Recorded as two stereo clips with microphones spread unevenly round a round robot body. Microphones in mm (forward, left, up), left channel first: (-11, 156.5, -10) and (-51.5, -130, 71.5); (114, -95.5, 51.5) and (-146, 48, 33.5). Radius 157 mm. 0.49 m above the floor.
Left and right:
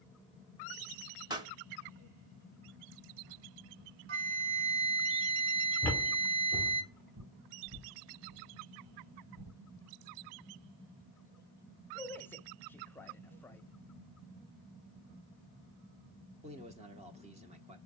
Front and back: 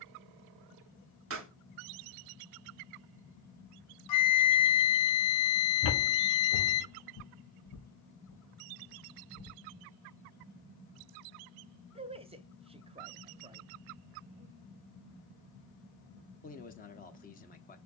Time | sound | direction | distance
1.3 | a pop | 175° left | 1.0 m
4.1 | a flute | 50° right | 0.8 m
5.8 | footsteps | 5° right | 1.7 m
11.9 | a man speaking | 115° left | 0.7 m
16.4 | a man speaking | 20° right | 0.9 m